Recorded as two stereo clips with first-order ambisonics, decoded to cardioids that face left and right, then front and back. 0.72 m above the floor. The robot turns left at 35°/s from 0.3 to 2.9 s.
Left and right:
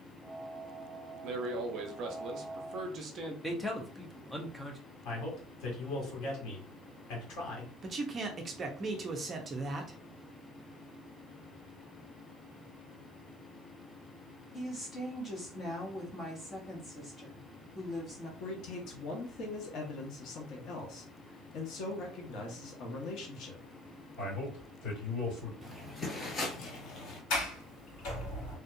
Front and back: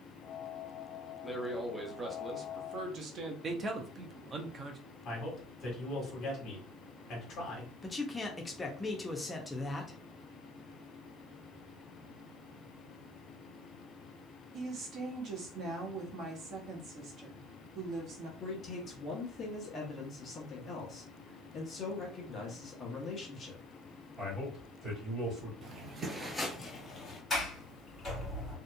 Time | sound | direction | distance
1.2 | a man speaking | 85° right | 0.8 m
3.4 | a man speaking | 165° left | 0.6 m
5.0 | a man speaking | 55° left | 1.6 m
7.8 | a man speaking | 75° right | 0.5 m
14.5 | a woman speaking | 150° left | 1.3 m
18.4 | a man speaking | 60° left | 1.0 m
24.2 | a man speaking | 115° left | 2.5 m
25.6 | footsteps | 175° right | 0.9 m
27.3 | a sliding door | 75° left | 2.5 m